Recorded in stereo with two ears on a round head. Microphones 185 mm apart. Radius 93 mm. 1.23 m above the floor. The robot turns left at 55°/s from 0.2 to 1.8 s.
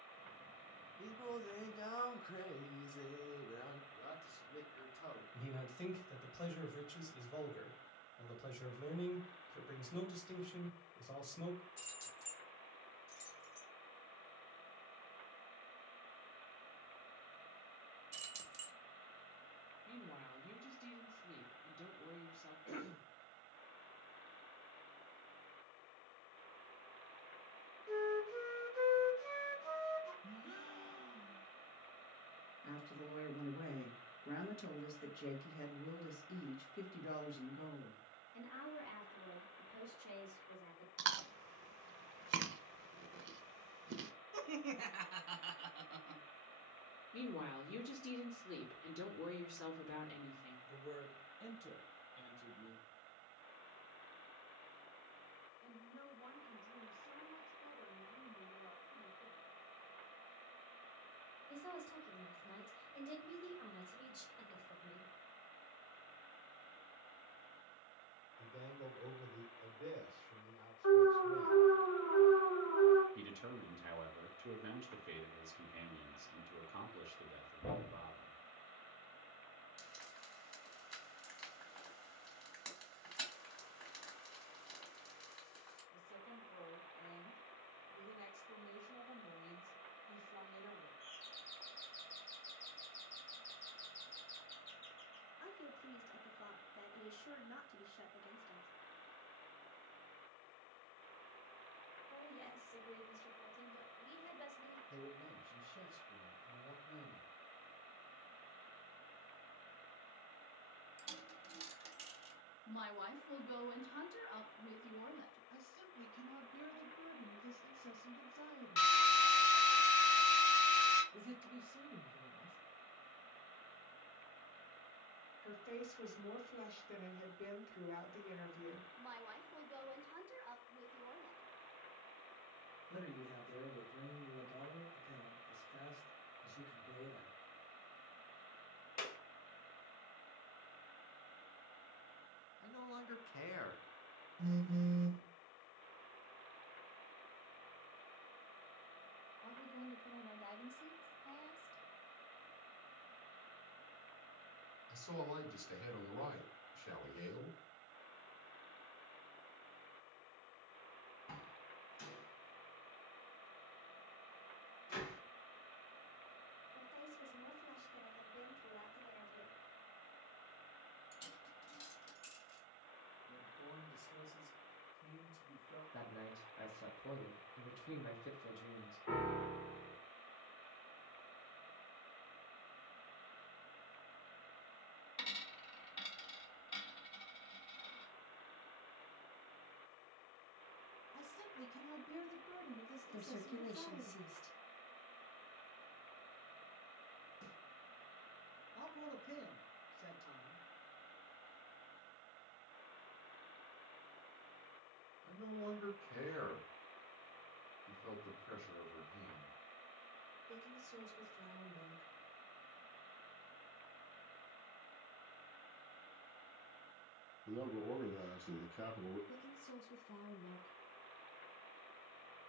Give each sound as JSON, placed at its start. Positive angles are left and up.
{"t": 1.0, "sound": "singing", "azimuth_deg": -160, "distance_m": 0.6}
{"t": 3.9, "sound": "a man speaking", "side_deg": 45, "distance_m": 2.0}
{"t": 5.3, "sound": "a man speaking", "side_deg": 20, "distance_m": 1.8}
{"t": 11.8, "sound": "keys jangling", "side_deg": 70, "distance_m": 1.8}
{"t": 13.1, "sound": "keys jangling", "side_deg": 75, "distance_m": 1.3}
{"t": 18.1, "sound": "keys jangling", "side_deg": -30, "distance_m": 0.8}
{"t": 19.9, "sound": "a woman speaking", "side_deg": 5, "distance_m": 0.9}
{"t": 22.6, "sound": "a cough", "side_deg": 90, "distance_m": 2.0}
{"t": 27.9, "sound": "a flute", "side_deg": 0, "distance_m": 1.0}
{"t": 30.2, "sound": "a gasp", "side_deg": 20, "distance_m": 1.0}
{"t": 32.6, "sound": "a woman speaking", "side_deg": 40, "distance_m": 1.1}
{"t": 38.3, "sound": "a woman speaking", "side_deg": 85, "distance_m": 2.0}
{"t": 41.0, "sound": "chewing", "side_deg": -55, "distance_m": 0.5}
{"t": 44.3, "sound": "laughter", "side_deg": -85, "distance_m": 0.7}
{"t": 47.1, "sound": "a woman speaking", "side_deg": 75, "distance_m": 2.0}
{"t": 50.7, "sound": "a man speaking", "side_deg": 30, "distance_m": 1.8}
{"t": 55.6, "sound": "a woman speaking", "side_deg": 20, "distance_m": 1.2}
{"t": 61.5, "sound": "a woman speaking", "side_deg": 20, "distance_m": 1.8}
{"t": 68.4, "sound": "a man speaking", "side_deg": 85, "distance_m": 2.5}
{"t": 70.8, "sound": "an alarm", "side_deg": 80, "distance_m": 0.9}
{"t": 73.2, "sound": "a man speaking", "side_deg": -45, "distance_m": 0.7}
{"t": 77.6, "sound": "a thud", "side_deg": 15, "distance_m": 1.2}
{"t": 79.8, "sound": "frying", "side_deg": 5, "distance_m": 1.3}
{"t": 85.9, "sound": "a woman speaking", "side_deg": 80, "distance_m": 2.0}
{"t": 91.0, "sound": "a doorbell", "side_deg": 25, "distance_m": 1.7}
{"t": 95.4, "sound": "a woman speaking", "side_deg": 65, "distance_m": 1.2}
{"t": 102.1, "sound": "a woman speaking", "side_deg": 30, "distance_m": 1.7}
{"t": 104.9, "sound": "a man speaking", "side_deg": 40, "distance_m": 1.7}
{"t": 111.0, "sound": "a dropped coin", "side_deg": -30, "distance_m": 0.7}
{"t": 112.7, "sound": "a woman speaking", "side_deg": 55, "distance_m": 1.0}
{"t": 115.5, "sound": "a woman speaking", "side_deg": 80, "distance_m": 1.0}
{"t": 118.8, "sound": "a drill", "side_deg": 70, "distance_m": 1.1}
{"t": 121.1, "sound": "a woman speaking", "side_deg": -10, "distance_m": 1.0}
{"t": 125.4, "sound": "a woman speaking", "side_deg": 45, "distance_m": 1.5}
{"t": 129.0, "sound": "a woman speaking", "side_deg": -10, "distance_m": 0.8}
{"t": 132.9, "sound": "a man speaking", "side_deg": 55, "distance_m": 1.4}
{"t": 139.0, "sound": "a clap", "side_deg": 40, "distance_m": 0.6}
{"t": 142.6, "sound": "a man speaking", "side_deg": 80, "distance_m": 0.6}
{"t": 144.4, "sound": "a phone buzzing", "side_deg": -55, "distance_m": 0.9}
{"t": 149.4, "sound": "a woman speaking", "side_deg": 25, "distance_m": 0.9}
{"t": 154.9, "sound": "a man speaking", "side_deg": 80, "distance_m": 2.0}
{"t": 161.3, "sound": "a door slam", "side_deg": 45, "distance_m": 2.5}
{"t": 166.7, "sound": "a woman speaking", "side_deg": 70, "distance_m": 2.5}
{"t": 171.1, "sound": "a dropped coin", "side_deg": 25, "distance_m": 1.1}
{"t": 173.3, "sound": "a man speaking", "side_deg": 70, "distance_m": 1.4}
{"t": 175.9, "sound": "a man speaking", "side_deg": 35, "distance_m": 1.9}
{"t": 179.1, "sound": "a piano", "side_deg": 55, "distance_m": 1.8}
{"t": 185.2, "sound": "a dropped coin", "side_deg": 25, "distance_m": 0.9}
{"t": 191.1, "sound": "a woman speaking", "side_deg": 15, "distance_m": 1.0}
{"t": 193.1, "sound": "a woman speaking", "side_deg": 75, "distance_m": 1.1}
{"t": 197.4, "sound": "a snare drum", "side_deg": 80, "distance_m": 3.0}
{"t": 198.8, "sound": "a man speaking", "side_deg": 40, "distance_m": 1.2}
{"t": 205.2, "sound": "a man speaking", "side_deg": 50, "distance_m": 1.9}
{"t": 210.5, "sound": "a woman speaking", "side_deg": 35, "distance_m": 1.6}
{"t": 217.5, "sound": "a man speaking", "side_deg": 10, "distance_m": 0.8}
{"t": 219.3, "sound": "a woman speaking", "side_deg": 70, "distance_m": 0.6}